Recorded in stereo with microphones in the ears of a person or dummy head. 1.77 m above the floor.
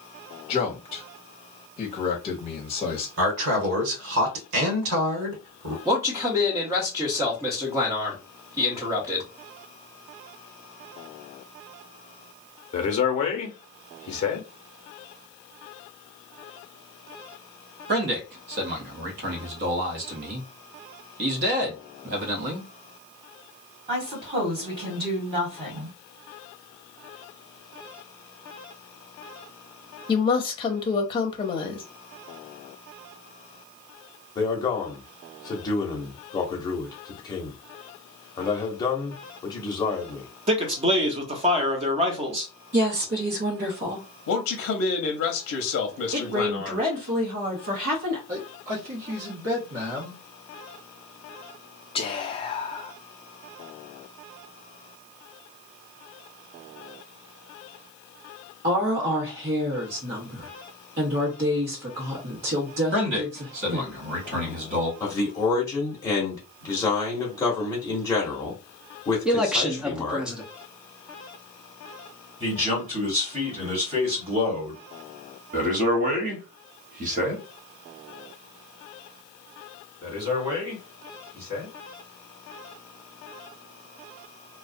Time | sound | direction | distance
0.5 | a man speaking | 35° left (ahead or behind) | 0.7 m
3.2 | a man speaking | 75° right (ahead or behind) | 1.3 m
5.8 | a man speaking | 15° right (ahead or behind) | 0.6 m
12.7 | a man speaking | 30° left (ahead or behind) | 0.8 m
17.9 | a man speaking | 50° right (ahead or behind) | 0.7 m
23.9 | a woman speaking | 30° right (ahead or behind) | 1.4 m
30.1 | a woman speaking | 30° left (ahead or behind) | 0.6 m
34.4 | a man speaking | 20° left (ahead or behind) | 0.8 m
40.5 | a man speaking | 30° right (ahead or behind) | 0.8 m
42.7 | a woman speaking | 45° right (ahead or behind) | 0.8 m
44.3 | a man speaking | 75° left (ahead or behind) | 0.6 m
46.1 | a woman speaking | 55° right (ahead or behind) | 0.8 m
48.3 | a man speaking | 45° right (ahead or behind) | 1.0 m
52.0 | whispering | 25° left (ahead or behind) | 0.5 m
58.6 | a woman speaking | 45° right (ahead or behind) | 0.9 m
62.9 | a man speaking | 55° right (ahead or behind) | 1.6 m
65.0 | a man speaking | 15° left (ahead or behind) | 0.8 m
69.2 | a man speaking | 5° right (ahead or behind) | 0.5 m
72.4 | a man speaking | 30° right (ahead or behind) | 1.4 m
75.5 | a man speaking | 40° right (ahead or behind) | 1.0 m
80.0 | a man speaking | 25° right (ahead or behind) | 1.4 m